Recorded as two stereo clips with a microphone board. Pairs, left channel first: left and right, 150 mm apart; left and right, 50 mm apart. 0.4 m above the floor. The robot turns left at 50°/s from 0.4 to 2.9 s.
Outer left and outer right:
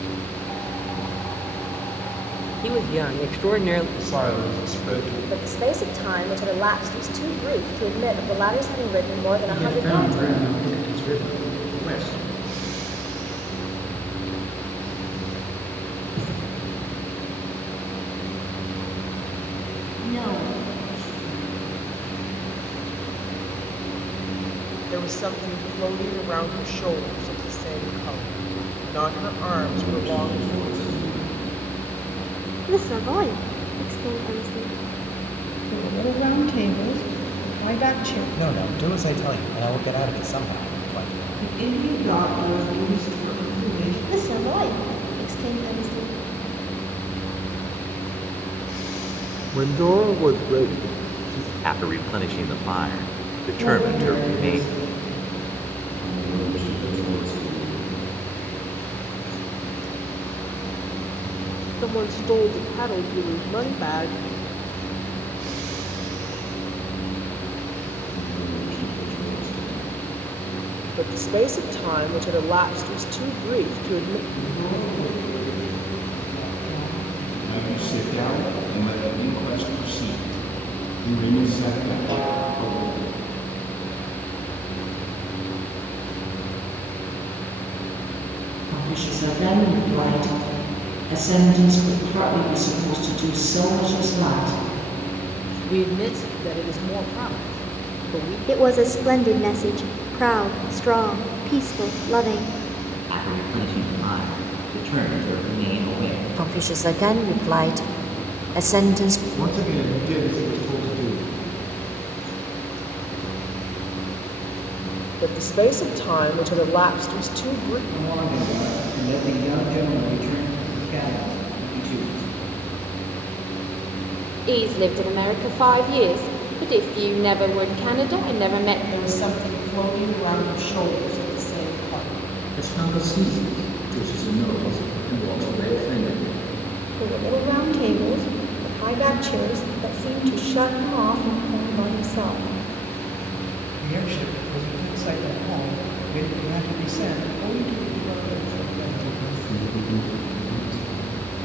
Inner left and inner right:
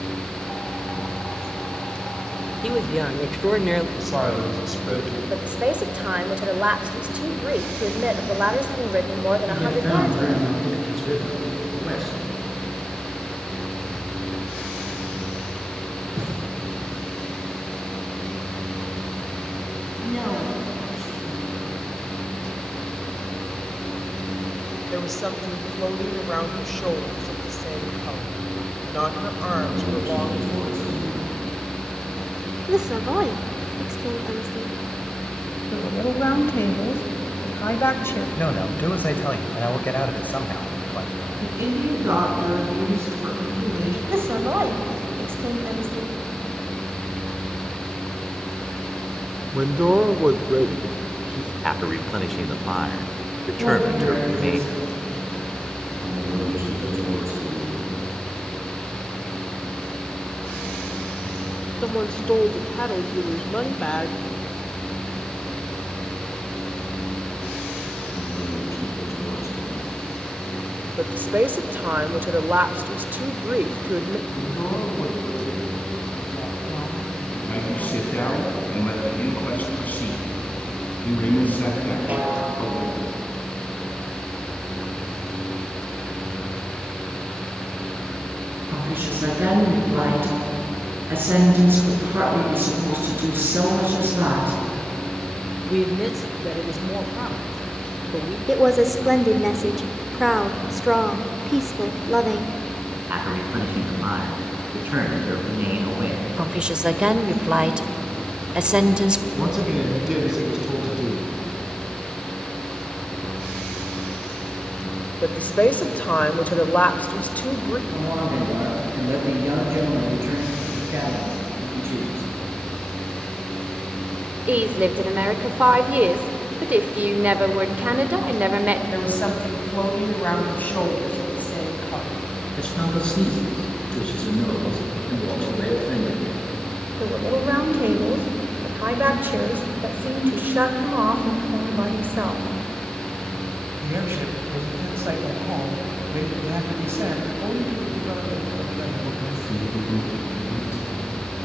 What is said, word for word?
He was young, extraordinarily... Silence split. But the space of time which had elapsed was too brief to admit of the latter's having written more than a hundred words. He had found room and look at his river, west. No. There was something floating around her shoulders of the same color, and on her arms were long cords. The Savoy, exclaimed Ernestine. There were little round tables, high back chairs. No, no, do as I tell you, and I will get out of this somehow. But the Indian brought those rooms for information. The Savoy, exclaimed Ernestine. When Dora was ready, after replenishing the fire, determined to remain. Someone stole the paddle dealer's money bag. But the space of time which had elapsed was too brief to admit. I can sit down and let the inquest proceed. You may set the clock forward. Officers are then replied. A sentence would probably be supposed to do so much as that. We admit that it is more prominent, but we... It was a splendid message. Proud, strong, peaceful, loving. After replenishing the fire, returned to remain away. Confucius again replied. A sentence... Once again, he did as he was told to do. But the space of time which had elapsed was too brief. And let the young gentleman return. He's lived in America five years, but if you never were in Canada and never met him... There was something floating around his shoulders of the same color. A stump of sneezing, pushes a nose, and walks away offended. There were little round tables, with high back chairs that seemed to shut him off in a corner by himself. The exit was a king-size at home, waiting for him to be sent, only to be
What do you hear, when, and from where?
2.6 s a man speaking: 15° left (ahead or behind), 1.0 m; by 3.9 s 5° left (ahead or behind), 1.0 m
4.0 s a man speaking: 5° right (ahead or behind), 2.5 m
5.3 s a woman speaking: 25° right (ahead or behind), 1.2 m
9.5 s a man speaking: centre (ahead or behind), 5.5 m
16.2 s a thud: 75° right (ahead or behind), 9 m
20.0 s a woman speaking: 5° left (ahead or behind), 3 m
24.9 s a woman speaking: 5° left (ahead or behind), 1.4 m
29.5 s a man speaking: 60° right (ahead or behind), 3 m
32.7 s a woman speaking: 15° right (ahead or behind), 0.8 m
35.7 s a woman speaking: 60° left (ahead or behind), 1.7 m
38.4 s a man speaking: 40° left (ahead or behind), 1.7 m
41.4 s a woman speaking: 70° right (ahead or behind), 5 m
44.1 s a woman speaking: 55° right (ahead or behind), 2.5 m
49.5 s a man speaking: 20° right (ahead or behind), 0.8 m
51.6 s a man speaking: 5° left (ahead or behind), 0.9 m
53.6 s a man speaking: 65° right (ahead or behind), 5 m
56.0 s a man speaking: 65° right (ahead or behind), 8 m
61.8 s a woman speaking: 20° left (ahead or behind), 0.9 m
68.1 s a man speaking: 75° left (ahead or behind), 5 m
71.0 s a woman speaking: 40° right (ahead or behind), 1.0 m
74.3 s a man speaking: 70° left (ahead or behind), 3.5 m
77.5 s a man speaking: 35° left (ahead or behind), 3.5 m
82.1 s a snare drum: 30° right (ahead or behind), 3 m
88.7 s a woman speaking: 45° right (ahead or behind), 6 m
95.7 s a man speaking: centre (ahead or behind), 0.9 m
98.5 s a woman speaking: centre (ahead or behind), 0.8 m
103.1 s a man speaking: 40° right (ahead or behind), 4 m
106.4 s a woman speaking: 20° right (ahead or behind), 1.1 m
109.3 s a man speaking: 10° right (ahead or behind), 3.5 m
115.2 s a woman speaking: 35° left (ahead or behind), 1.2 m
117.9 s a man speaking: 60° right (ahead or behind), 5.5 m
124.5 s a woman speaking: 35° right (ahead or behind), 1.2 m
128.9 s a woman speaking: 40° left (ahead or behind), 3 m
132.6 s a man speaking: 20° left (ahead or behind), 6 m
137.0 s a woman speaking: 40° right (ahead or behind), 1.9 m
143.8 s a man speaking: 60° right (ahead or behind), 2.5 m
149.2 s a man speaking: 65° left (ahead or behind), 3 m